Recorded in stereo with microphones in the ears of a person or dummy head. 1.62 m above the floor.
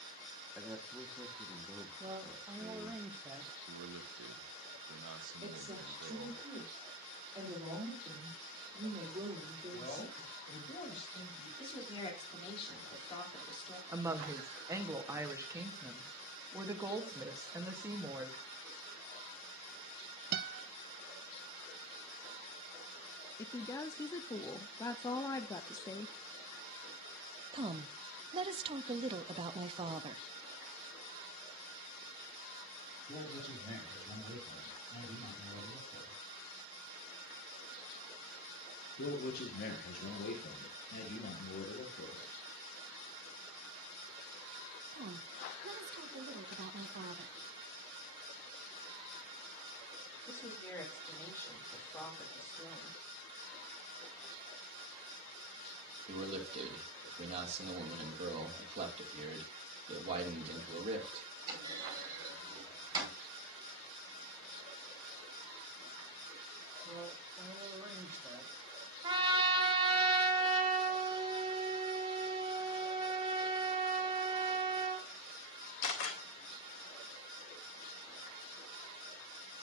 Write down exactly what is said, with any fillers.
Ragazzi, non so che non do. Well, I'm already fed. Si voglio fare. Except to the truth. And the long term, you may go into the secret. This was their explanation of the thought that was struck. Among his Anglo-Irish kinsmen were the Goldsmiths and the Seymours. If he does, he's a fool. That's all I've got to say. Come, let us talk a little about my father. Lord Richard Merritt has run away from me. Now you want more to look for. Come, let us talk a little about my father. This was their explanation for Prophet the Storm. We were lifted. Between us and the woman and girl, a cleft appeared. It widened into a rift. Well, I'll arrange that.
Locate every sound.
0.6 s a man speaking: 10° right (ahead or behind), 1.5 m
2.0 s a man speaking: 10° right (ahead or behind), 0.8 m
3.7 s a man speaking: 70° right (ahead or behind), 1.0 m
5.4 s a woman speaking: 35° right (ahead or behind), 3.5 m
9.7 s a man speaking: 35° left (ahead or behind), 4.5 m
11.6 s a woman speaking: 35° left (ahead or behind), 4 m
13.9 s a woman speaking: 10° right (ahead or behind), 1.1 m
20.3 s a guitar: 65° right (ahead or behind), 0.7 m
23.4 s a woman speaking: 20° left (ahead or behind), 0.5 m
27.5 s a woman speaking: 30° right (ahead or behind), 0.6 m
33.1 s a man speaking: 30° left (ahead or behind), 9 m
39.0 s a man speaking: 55° left (ahead or behind), 1.7 m
44.9 s a woman speaking: 55° right (ahead or behind), 1.1 m
50.3 s a woman speaking: 15° left (ahead or behind), 3.5 m
56.1 s a man speaking: 40° right (ahead or behind), 2.5 m
61.5 s a clunk: 20° right (ahead or behind), 6 m
66.8 s a man speaking: 20° right (ahead or behind), 4.5 m
69.0 s a trumpet: 30° right (ahead or behind), 2.5 m
75.8 s a camera shutter: 55° left (ahead or behind), 2.5 m